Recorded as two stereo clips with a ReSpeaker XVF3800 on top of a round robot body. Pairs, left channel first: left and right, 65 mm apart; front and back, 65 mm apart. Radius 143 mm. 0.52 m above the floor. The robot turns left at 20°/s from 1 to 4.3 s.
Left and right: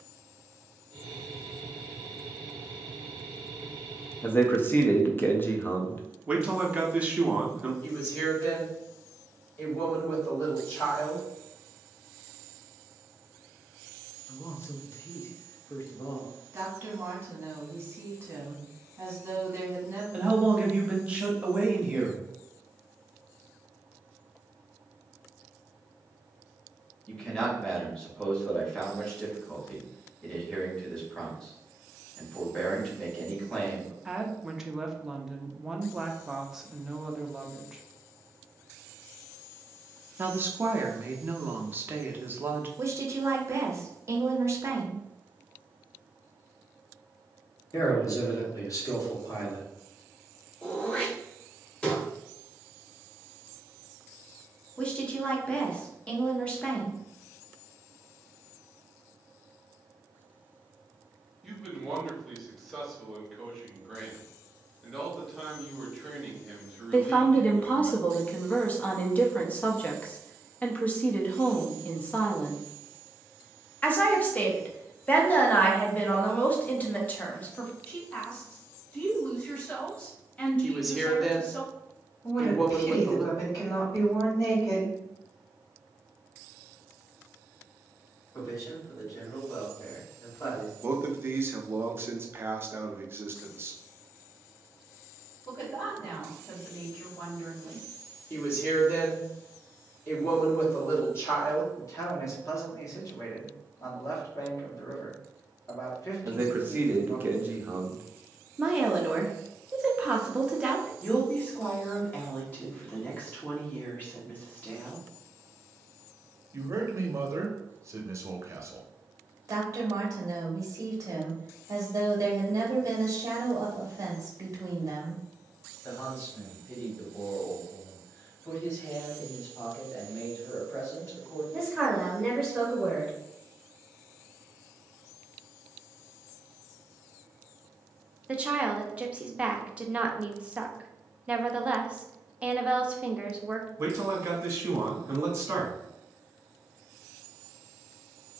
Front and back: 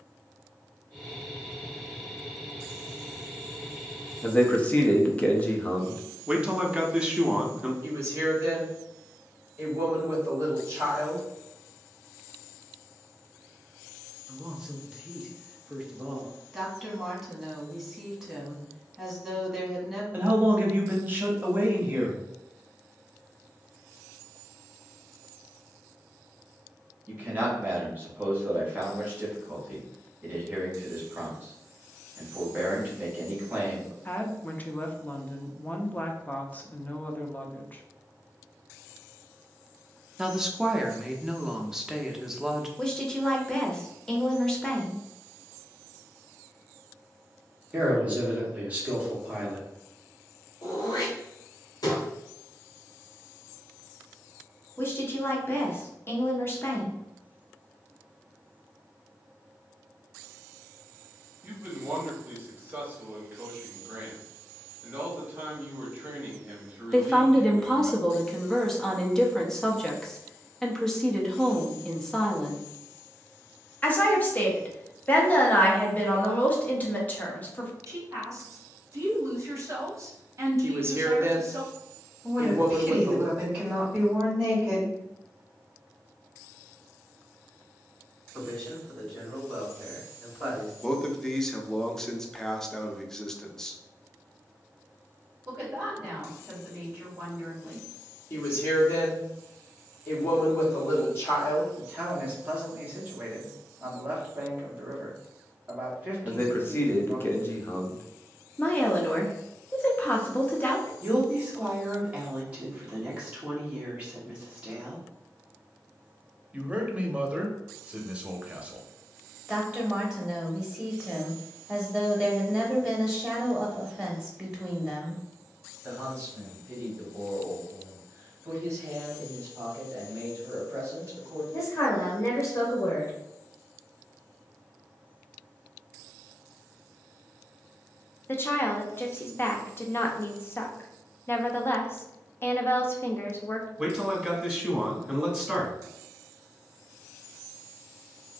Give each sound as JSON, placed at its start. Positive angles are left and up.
{"t": 4.2, "sound": "a man speaking", "azimuth_deg": 55, "distance_m": 0.7}
{"t": 6.3, "sound": "a man speaking", "azimuth_deg": -125, "distance_m": 0.8}
{"t": 7.8, "sound": "a woman speaking", "azimuth_deg": 145, "distance_m": 1.7}
{"t": 14.3, "sound": "a man speaking", "azimuth_deg": 105, "distance_m": 0.8}
{"t": 16.5, "sound": "a woman speaking", "azimuth_deg": -95, "distance_m": 1.5}
{"t": 20.1, "sound": "a man speaking", "azimuth_deg": -145, "distance_m": 1.1}
{"t": 27.1, "sound": "a man speaking", "azimuth_deg": 155, "distance_m": 1.4}
{"t": 34.0, "sound": "a woman speaking", "azimuth_deg": -15, "distance_m": 0.7}
{"t": 40.2, "sound": "a woman speaking", "azimuth_deg": -105, "distance_m": 0.7}
{"t": 42.8, "sound": "a woman speaking", "azimuth_deg": -75, "distance_m": 0.8}
{"t": 47.7, "sound": "a man speaking", "azimuth_deg": 115, "distance_m": 1.3}
{"t": 50.6, "sound": "throat clearing", "azimuth_deg": 15, "distance_m": 1.2}
{"t": 54.8, "sound": "a woman speaking", "azimuth_deg": 30, "distance_m": 1.0}
{"t": 61.4, "sound": "a man speaking", "azimuth_deg": 180, "distance_m": 1.3}
{"t": 66.9, "sound": "a woman speaking", "azimuth_deg": 75, "distance_m": 0.8}
{"t": 73.8, "sound": "a woman speaking", "azimuth_deg": 45, "distance_m": 1.0}
{"t": 77.9, "sound": "a woman speaking", "azimuth_deg": 155, "distance_m": 1.2}
{"t": 80.6, "sound": "a woman speaking", "azimuth_deg": -175, "distance_m": 0.7}
{"t": 82.2, "sound": "a woman speaking", "azimuth_deg": 105, "distance_m": 1.8}
{"t": 88.3, "sound": "a man speaking", "azimuth_deg": 75, "distance_m": 2.0}
{"t": 90.8, "sound": "a man speaking", "azimuth_deg": -80, "distance_m": 0.7}
{"t": 95.5, "sound": "a woman speaking", "azimuth_deg": 115, "distance_m": 1.7}
{"t": 98.3, "sound": "a woman speaking", "azimuth_deg": 50, "distance_m": 1.4}
{"t": 101.8, "sound": "a man speaking", "azimuth_deg": 115, "distance_m": 1.3}
{"t": 106.2, "sound": "a man speaking", "azimuth_deg": -40, "distance_m": 0.9}
{"t": 108.6, "sound": "a woman speaking", "azimuth_deg": -30, "distance_m": 0.7}
{"t": 111.0, "sound": "a woman speaking", "azimuth_deg": 130, "distance_m": 1.1}
{"t": 116.5, "sound": "a man speaking", "azimuth_deg": -115, "distance_m": 0.9}
{"t": 119.5, "sound": "a woman speaking", "azimuth_deg": -95, "distance_m": 1.0}
{"t": 125.8, "sound": "a man speaking", "azimuth_deg": 140, "distance_m": 1.7}
{"t": 131.5, "sound": "a woman speaking", "azimuth_deg": 0, "distance_m": 1.0}
{"t": 138.3, "sound": "a woman speaking", "azimuth_deg": -30, "distance_m": 0.7}
{"t": 143.8, "sound": "a man speaking", "azimuth_deg": -115, "distance_m": 1.2}